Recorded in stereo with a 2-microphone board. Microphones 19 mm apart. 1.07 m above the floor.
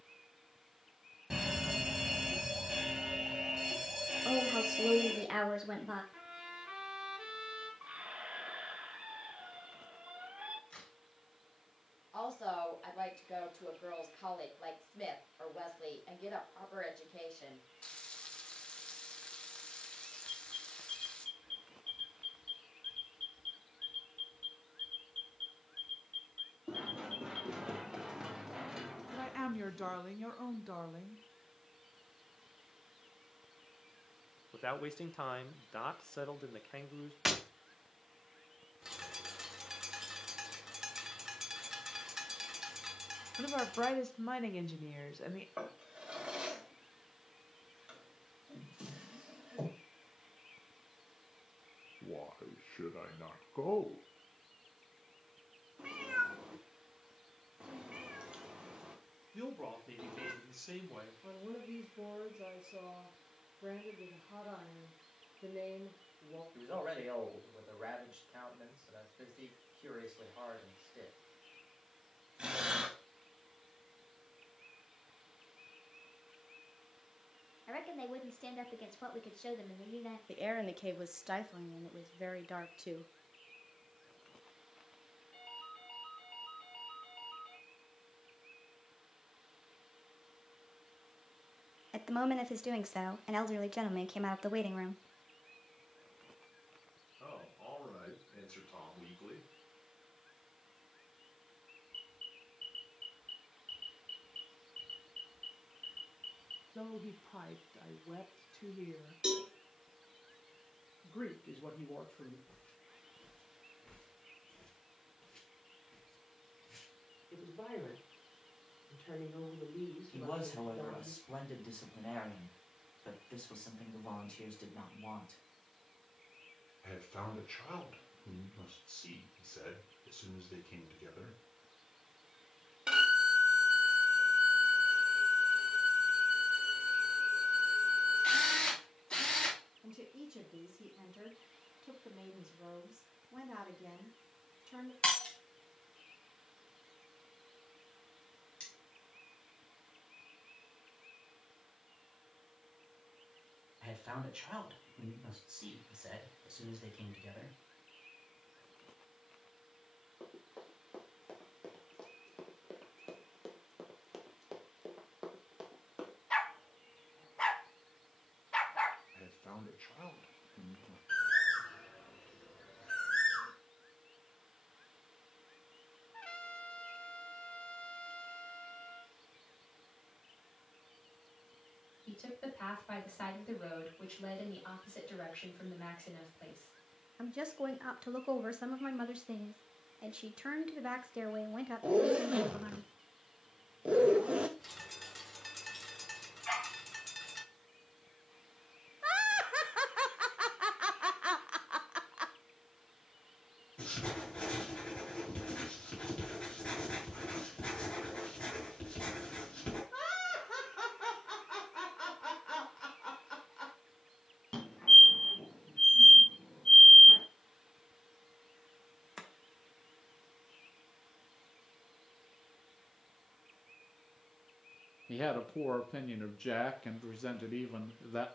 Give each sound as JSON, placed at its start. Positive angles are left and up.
{"t": 1.3, "sound": "a fire alarm", "side_deg": -20, "distance_m": 1.9}
{"t": 4.2, "sound": "a woman speaking", "side_deg": -25, "distance_m": 1.2}
{"t": 6.1, "sound": "a trumpet", "side_deg": -45, "distance_m": 2.0}
{"t": 7.8, "sound": "a squeak", "side_deg": -80, "distance_m": 0.6}
{"t": 10.7, "sound": "a crack", "side_deg": 70, "distance_m": 3.0}
{"t": 12.1, "sound": "a woman speaking", "side_deg": 45, "distance_m": 1.8}
{"t": 17.8, "sound": "frying", "side_deg": 60, "distance_m": 0.8}
{"t": 20.3, "sound": "an alarm", "side_deg": 60, "distance_m": 3.0}
{"t": 26.7, "sound": "running footsteps", "side_deg": -40, "distance_m": 2.0}
{"t": 29.1, "sound": "a woman speaking", "side_deg": 5, "distance_m": 0.6}
{"t": 34.5, "sound": "a man speaking", "side_deg": 35, "distance_m": 0.5}
{"t": 37.2, "sound": "tapping", "side_deg": -15, "distance_m": 0.8}
{"t": 38.8, "sound": "a bird", "side_deg": -25, "distance_m": 0.7}
{"t": 43.4, "sound": "a woman speaking", "side_deg": 20, "distance_m": 0.7}
{"t": 45.6, "sound": "a drawer", "side_deg": -55, "distance_m": 1.7}
{"t": 52.0, "sound": "a man speaking", "side_deg": 70, "distance_m": 0.6}
{"t": 55.8, "sound": "a cat meowing", "side_deg": -60, "distance_m": 1.1}
{"t": 59.3, "sound": "a man speaking", "side_deg": -5, "distance_m": 1.6}
{"t": 61.2, "sound": "a woman speaking", "side_deg": -35, "distance_m": 1.5}
{"t": 66.5, "sound": "a man speaking", "side_deg": -60, "distance_m": 1.9}
{"t": 72.4, "sound": "breathing", "side_deg": -60, "distance_m": 2.0}
{"t": 77.7, "sound": "a woman speaking", "side_deg": 45, "distance_m": 1.1}
{"t": 80.3, "sound": "a woman speaking", "side_deg": -25, "distance_m": 0.6}
{"t": 85.3, "sound": "a ringtone", "side_deg": 60, "distance_m": 3.5}
{"t": 91.9, "sound": "a woman speaking", "side_deg": -25, "distance_m": 0.6}
{"t": 97.2, "sound": "a man speaking", "side_deg": 60, "distance_m": 2.5}
{"t": 101.9, "sound": "an alarm", "side_deg": 80, "distance_m": 3.0}
{"t": 106.8, "sound": "a woman speaking", "side_deg": 30, "distance_m": 1.0}
{"t": 109.2, "sound": "a cowbell", "side_deg": -40, "distance_m": 2.0}
{"t": 111.0, "sound": "a man speaking", "side_deg": 75, "distance_m": 1.0}
{"t": 112.5, "sound": "footsteps", "side_deg": 65, "distance_m": 2.5}
{"t": 117.3, "sound": "a woman speaking", "side_deg": 75, "distance_m": 3.0}
{"t": 120.1, "sound": "a man speaking", "side_deg": 80, "distance_m": 3.0}
{"t": 126.8, "sound": "a man speaking", "side_deg": 50, "distance_m": 3.5}
{"t": 132.9, "sound": "a violin", "side_deg": -45, "distance_m": 1.9}
{"t": 138.2, "sound": "a drill", "side_deg": 50, "distance_m": 3.5}
{"t": 139.8, "sound": "a woman speaking", "side_deg": -45, "distance_m": 1.6}
{"t": 145.0, "sound": "breaking glass", "side_deg": 60, "distance_m": 2.0}
{"t": 148.6, "sound": "cutlery clinking", "side_deg": 80, "distance_m": 3.0}
{"t": 153.8, "sound": "a man speaking", "side_deg": -45, "distance_m": 2.5}
{"t": 160.2, "sound": "running footsteps", "side_deg": 65, "distance_m": 2.5}
{"t": 166.3, "sound": "a dog barking", "side_deg": 40, "distance_m": 0.6}
{"t": 169.1, "sound": "a man speaking", "side_deg": 80, "distance_m": 0.8}
{"t": 171.1, "sound": "a bird", "side_deg": 55, "distance_m": 3.5}
{"t": 176.1, "sound": "a trumpet", "side_deg": 70, "distance_m": 0.5}
{"t": 182.1, "sound": "a woman speaking", "side_deg": 75, "distance_m": 3.5}
{"t": 187.2, "sound": "a woman speaking", "side_deg": -55, "distance_m": 0.8}
{"t": 191.8, "sound": "a zipper", "side_deg": -80, "distance_m": 0.6}
{"t": 194.6, "sound": "a bird", "side_deg": 5, "distance_m": 0.5}
{"t": 196.4, "sound": "a dog barking", "side_deg": 65, "distance_m": 3.0}
{"t": 199.0, "sound": "laughter", "side_deg": -65, "distance_m": 0.5}
{"t": 203.8, "sound": "writing", "side_deg": 75, "distance_m": 3.0}
{"t": 209.9, "sound": "laughter", "side_deg": 30, "distance_m": 1.4}
{"t": 214.5, "sound": "a fire alarm", "side_deg": 40, "distance_m": 2.5}
{"t": 219.2, "sound": "chopping", "side_deg": -5, "distance_m": 1.0}
{"t": 225.1, "sound": "a man speaking", "side_deg": 25, "distance_m": 0.5}